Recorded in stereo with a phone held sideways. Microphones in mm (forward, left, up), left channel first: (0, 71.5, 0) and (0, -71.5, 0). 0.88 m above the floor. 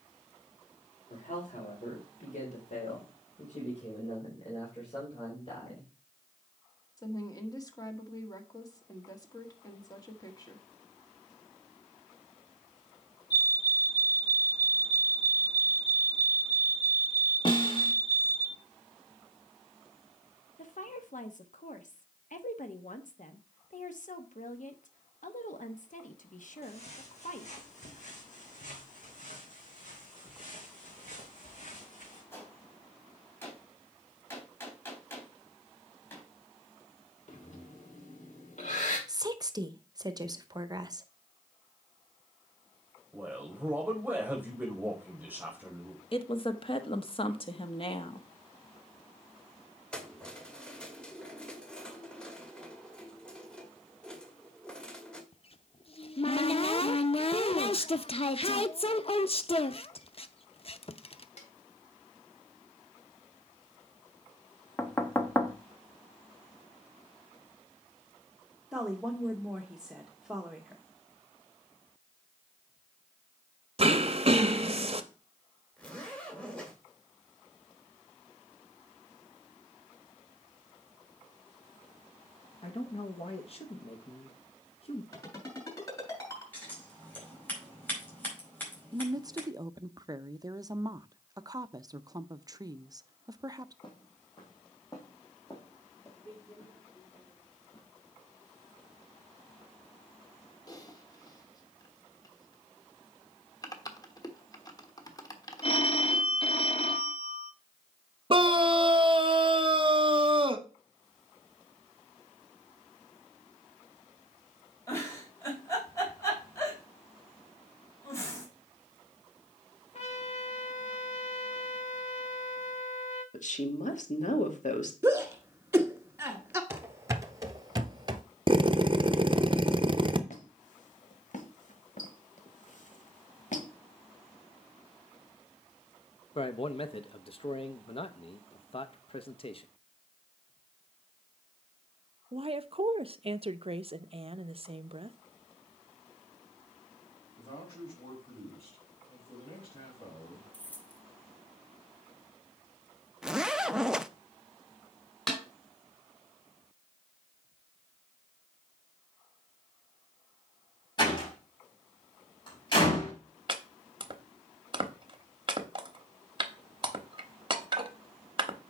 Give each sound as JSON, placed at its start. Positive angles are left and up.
{"t": 1.1, "sound": "a man speaking", "side_deg": 75, "distance_m": 3.5}
{"t": 7.0, "sound": "a woman speaking", "side_deg": 30, "distance_m": 1.6}
{"t": 13.3, "sound": "a fire alarm", "side_deg": 25, "distance_m": 6.5}
{"t": 17.4, "sound": "a snare drum", "side_deg": 40, "distance_m": 1.7}
{"t": 20.6, "sound": "a woman speaking", "side_deg": 70, "distance_m": 1.0}
{"t": 26.6, "sound": "footsteps", "side_deg": 50, "distance_m": 3.0}
{"t": 32.3, "sound": "a gunshot", "side_deg": 15, "distance_m": 3.5}
{"t": 37.3, "sound": "breathing", "side_deg": 65, "distance_m": 3.5}
{"t": 39.1, "sound": "a woman speaking", "side_deg": -30, "distance_m": 0.8}
{"t": 43.1, "sound": "a man speaking", "side_deg": -10, "distance_m": 5.0}
{"t": 46.1, "sound": "a woman speaking", "side_deg": 45, "distance_m": 1.1}
{"t": 49.9, "sound": "keys jangling", "side_deg": 5, "distance_m": 1.8}
{"t": 55.3, "sound": "a cupboard door", "side_deg": 45, "distance_m": 0.5}
{"t": 61.4, "sound": "a snare drum", "side_deg": 55, "distance_m": 2.0}
{"t": 64.8, "sound": "knocking", "side_deg": 15, "distance_m": 1.1}
{"t": 68.7, "sound": "a woman speaking", "side_deg": -5, "distance_m": 1.1}
{"t": 73.8, "sound": "throat clearing", "side_deg": -45, "distance_m": 0.7}
{"t": 75.8, "sound": "a zipper", "side_deg": 5, "distance_m": 3.0}
{"t": 82.6, "sound": "a man speaking", "side_deg": 45, "distance_m": 1.2}
{"t": 85.1, "sound": "a ringtone", "side_deg": 25, "distance_m": 6.5}
{"t": 86.5, "sound": "scissors", "side_deg": 15, "distance_m": 5.0}
{"t": 88.9, "sound": "a woman speaking", "side_deg": -30, "distance_m": 0.5}
{"t": 93.8, "sound": "footsteps", "side_deg": 35, "distance_m": 2.5}
{"t": 100.7, "sound": "typing on a keyboard", "side_deg": 30, "distance_m": 1.3}
{"t": 105.6, "sound": "a phone ringing", "side_deg": 45, "distance_m": 1.0}
{"t": 108.3, "sound": "a scream", "side_deg": -40, "distance_m": 1.0}
{"t": 114.9, "sound": "a giggle", "side_deg": 20, "distance_m": 3.5}
{"t": 119.9, "sound": "a trumpet", "side_deg": 50, "distance_m": 2.5}
{"t": 123.3, "sound": "a woman speaking", "side_deg": 65, "distance_m": 1.7}
{"t": 125.0, "sound": "a shout", "side_deg": -15, "distance_m": 1.7}
{"t": 126.7, "sound": "running footsteps", "side_deg": -20, "distance_m": 1.2}
{"t": 128.5, "sound": "a drill", "side_deg": -40, "distance_m": 0.6}
{"t": 130.3, "sound": "a squeak", "side_deg": 70, "distance_m": 1.4}
{"t": 136.3, "sound": "a man speaking", "side_deg": 45, "distance_m": 0.6}
{"t": 142.3, "sound": "a woman speaking", "side_deg": -45, "distance_m": 0.5}
{"t": 147.4, "sound": "a man speaking", "side_deg": 30, "distance_m": 5.5}
{"t": 150.5, "sound": "keys jangling", "side_deg": 10, "distance_m": 1.6}
{"t": 153.2, "sound": "a zipper", "side_deg": -5, "distance_m": 0.5}
{"t": 155.3, "sound": "a snare drum", "side_deg": 0, "distance_m": 3.5}
{"t": 161.0, "sound": "a door slam", "side_deg": 35, "distance_m": 5.0}
{"t": 163.5, "sound": "chopping", "side_deg": -40, "distance_m": 1.0}